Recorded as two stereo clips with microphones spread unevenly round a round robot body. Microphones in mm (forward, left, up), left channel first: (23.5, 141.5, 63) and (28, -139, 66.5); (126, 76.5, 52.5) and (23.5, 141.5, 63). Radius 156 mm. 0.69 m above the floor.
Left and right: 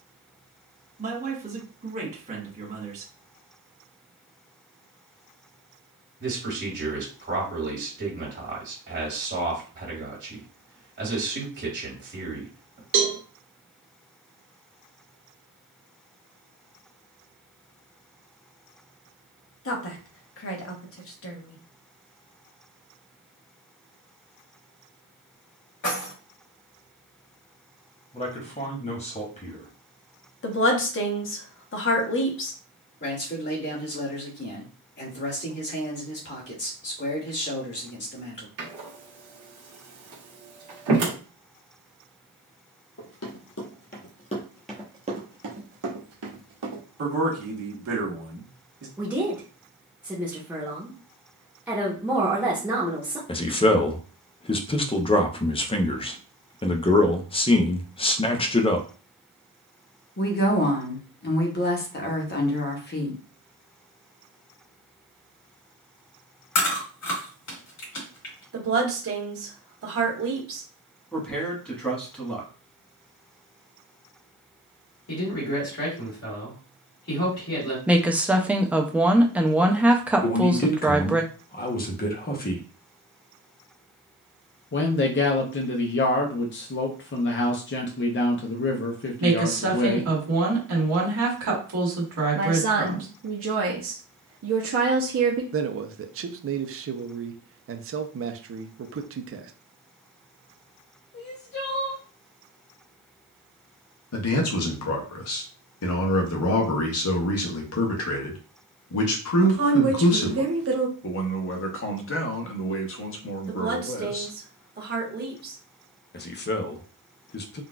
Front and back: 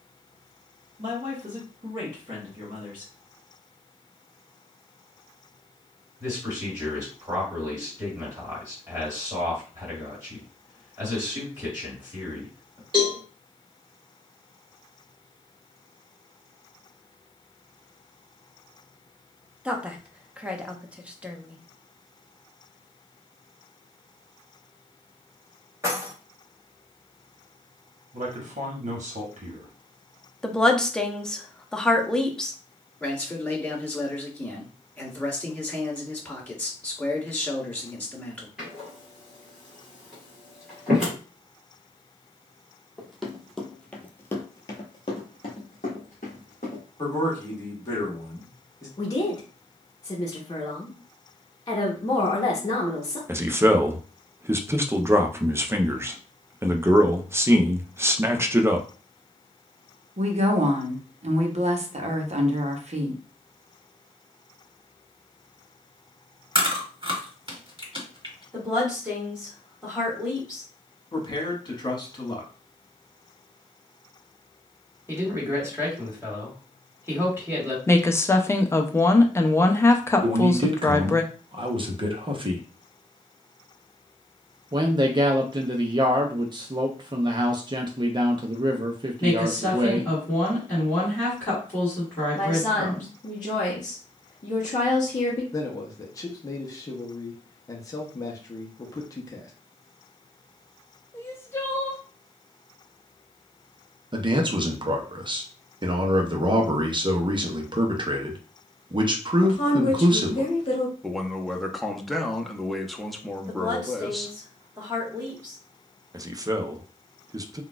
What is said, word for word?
My wife was a great friend of your mother's. This procedure is properly stigmatized as soft pedagogy, as a soup kitchen theory. Stop that, cried Alpatich sternly. But I could find no saltpeter. The blood stings, the heart leaps. Ransford laid down his letters again, and thrusting his hands in his pockets, squared his shoulders against the mantel. Bergorky, the bitter one, is... We did, said Mister Furlong, at a more or less nominal sum. As he fell, his pistol dropped from his fingers, and the girl, seeing, snatched it up. We go on, and we bless the earth under our feet. The blood stings, the heart leaps. Prepared to trust to luck. He didn't regret striking the fellow. He hoped he had left... Make a stuffing of one and one-half cupfuls of dry bread. I was a bit huffy. When they galloped into the yard, which sloped from the house gently down to the river fifty Make yards away... Make a stuffing away, of one and one-half cupfuls of dry bread. My son, rejoice. Your trials here be... Then it was that Chip's native chivalry and self-mastery were put to test. Please don't! A dance was in progress, in honor of the robbery so recently perpetrated, which proved Upon conclusive. Which very little... But when the weather calms down and the waves once more grow less, the blood stings, the heart leaps. As he fell, his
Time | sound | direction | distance
1.0 | a man speaking | 155° right | 1.4 m
6.2 | a man speaking | 130° right | 1.9 m
12.9 | a cowbell | 140° right | 0.6 m
19.6 | a woman speaking | 65° left | 1.0 m
25.8 | keys jangling | 80° left | 1.7 m
28.1 | a man speaking | 155° left | 1.0 m
30.4 | a woman speaking | 50° left | 0.9 m
33.0 | a man speaking | 45° left | 2.0 m
38.6 | a door slam | 125° right | 1.2 m
43.0 | running footsteps | 60° left | 1.4 m
47.0 | a man speaking | 90° right | 1.4 m
49.0 | a woman speaking | 5° right | 0.9 m
53.3 | a man speaking | 105° left | 0.5 m
60.2 | a woman speaking | 140° left | 0.9 m
66.5 | chewing | 100° left | 2 m
68.5 | a woman speaking | 125° right | 1.5 m
71.1 | a man speaking | 5° left | 1.3 m
75.1 | a man speaking | 80° left | 2 m
77.9 | a woman speaking | 5° right | 0.5 m
80.2 | a man speaking | 125° left | 0.9 m
84.7 | a man speaking | 105° left | 0.6 m
89.2 | a woman speaking | 100° right | 1.5 m
92.3 | a woman speaking | 70° right | 0.7 m
95.5 | a man speaking | 80° right | 0.6 m
101.1 | crying | 40° left | 0.8 m
104.1 | a man speaking | 100° left | 0.8 m
109.4 | a woman speaking | 60° right | 1.2 m
111.0 | a man speaking | 55° left | 0.9 m
113.5 | a woman speaking | 140° right | 1.2 m
116.1 | a man speaking | 95° left | 0.6 m